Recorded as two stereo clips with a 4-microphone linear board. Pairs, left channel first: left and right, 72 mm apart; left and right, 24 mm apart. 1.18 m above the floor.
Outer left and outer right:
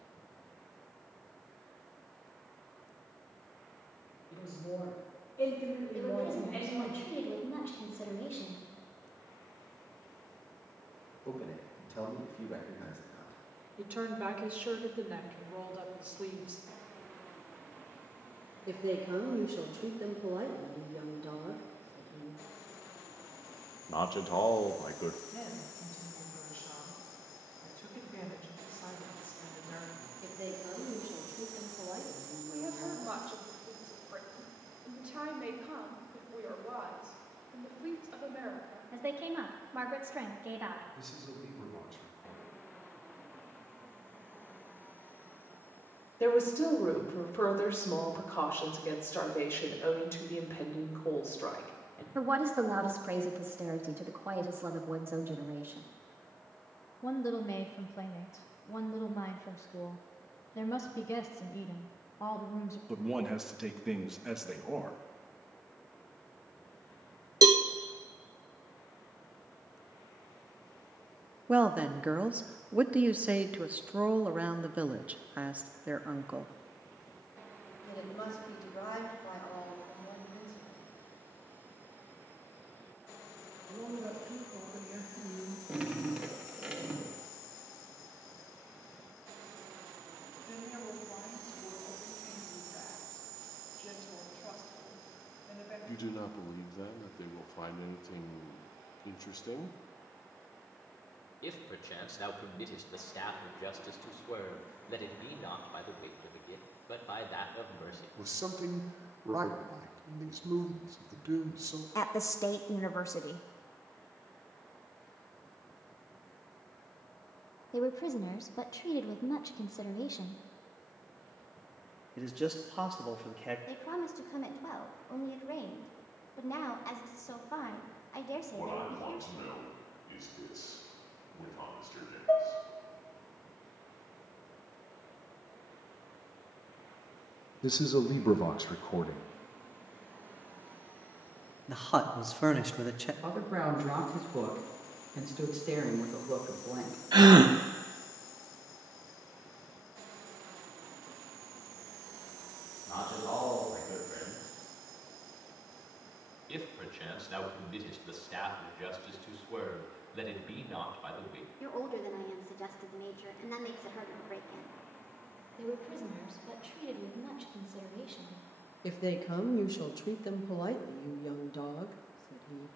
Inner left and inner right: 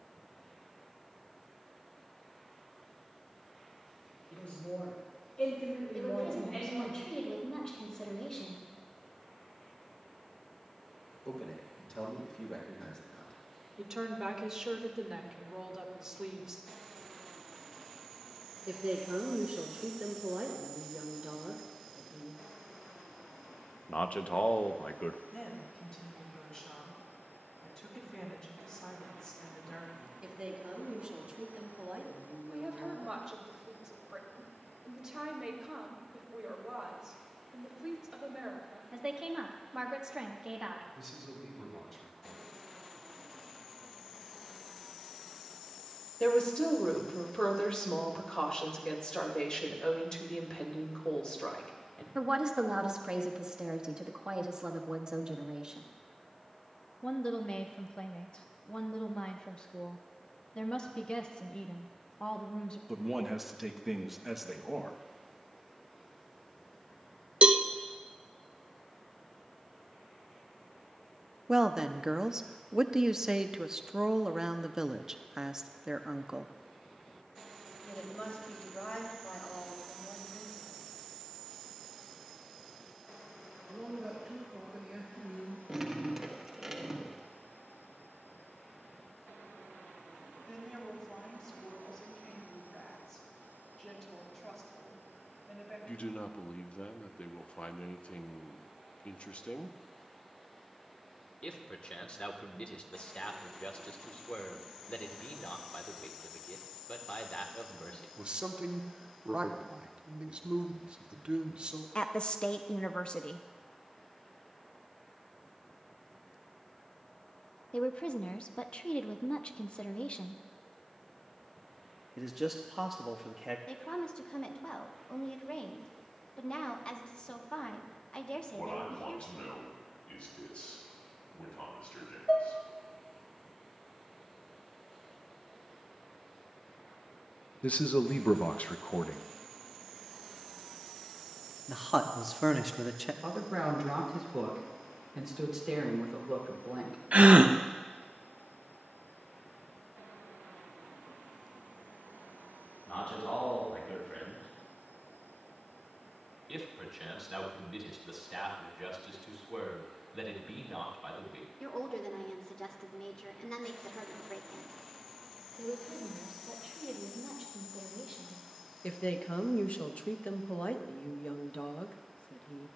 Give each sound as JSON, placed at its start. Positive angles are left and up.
{"t": 4.3, "sound": "a man speaking", "side_deg": 75, "distance_m": 3.0}
{"t": 5.9, "sound": "a woman speaking", "side_deg": 35, "distance_m": 6.0}
{"t": 11.2, "sound": "a man speaking", "side_deg": 40, "distance_m": 3.5}
{"t": 13.8, "sound": "a woman speaking", "side_deg": -25, "distance_m": 1.8}
{"t": 18.7, "sound": "a woman speaking", "side_deg": -60, "distance_m": 1.6}
{"t": 23.9, "sound": "a man speaking", "side_deg": 70, "distance_m": 0.8}
{"t": 25.3, "sound": "a woman speaking", "side_deg": 25, "distance_m": 4.0}
{"t": 30.2, "sound": "a woman speaking", "side_deg": -50, "distance_m": 1.7}
{"t": 32.5, "sound": "a woman speaking", "side_deg": -20, "distance_m": 2.5}
{"t": 38.9, "sound": "a woman speaking", "side_deg": -30, "distance_m": 1.6}
{"t": 41.0, "sound": "a man speaking", "side_deg": 5, "distance_m": 4.0}
{"t": 46.2, "sound": "a woman speaking", "side_deg": 35, "distance_m": 2.0}
{"t": 52.1, "sound": "a woman speaking", "side_deg": -30, "distance_m": 1.3}
{"t": 57.0, "sound": "a woman speaking", "side_deg": 40, "distance_m": 0.8}
{"t": 62.9, "sound": "a man speaking", "side_deg": -5, "distance_m": 0.9}
{"t": 67.4, "sound": "a cowbell", "side_deg": -55, "distance_m": 0.6}
{"t": 71.5, "sound": "a woman speaking", "side_deg": -20, "distance_m": 0.6}
{"t": 77.8, "sound": "a woman speaking", "side_deg": 75, "distance_m": 3.0}
{"t": 83.7, "sound": "a man speaking", "side_deg": -15, "distance_m": 3.0}
{"t": 85.7, "sound": "dripping", "side_deg": -15, "distance_m": 1.4}
{"t": 90.5, "sound": "a woman speaking", "side_deg": 15, "distance_m": 3.5}
{"t": 95.9, "sound": "a man speaking", "side_deg": 60, "distance_m": 0.8}
{"t": 101.4, "sound": "a man speaking", "side_deg": 55, "distance_m": 1.3}
{"t": 108.2, "sound": "a man speaking", "side_deg": -50, "distance_m": 1.1}
{"t": 112.0, "sound": "a woman speaking", "side_deg": 45, "distance_m": 0.6}
{"t": 117.7, "sound": "a woman speaking", "side_deg": 55, "distance_m": 0.7}
{"t": 122.2, "sound": "a man speaking", "side_deg": -10, "distance_m": 0.6}
{"t": 123.7, "sound": "a woman speaking", "side_deg": 45, "distance_m": 1.1}
{"t": 128.5, "sound": "a man speaking", "side_deg": 65, "distance_m": 4.0}
{"t": 132.3, "sound": "dishes clattering", "side_deg": 40, "distance_m": 3.0}
{"t": 137.6, "sound": "a man speaking", "side_deg": 75, "distance_m": 0.6}
{"t": 141.7, "sound": "a man speaking", "side_deg": 0, "distance_m": 0.7}
{"t": 143.2, "sound": "a man speaking", "side_deg": -15, "distance_m": 3.0}
{"t": 147.1, "sound": "a gasp", "side_deg": -75, "distance_m": 0.6}
{"t": 152.9, "sound": "a man speaking", "side_deg": 55, "distance_m": 6.5}
{"t": 156.5, "sound": "a man speaking", "side_deg": -5, "distance_m": 2.5}
{"t": 161.6, "sound": "a woman speaking", "side_deg": 35, "distance_m": 1.5}
{"t": 165.6, "sound": "a woman speaking", "side_deg": -10, "distance_m": 2.0}
{"t": 168.8, "sound": "a woman speaking", "side_deg": 65, "distance_m": 0.9}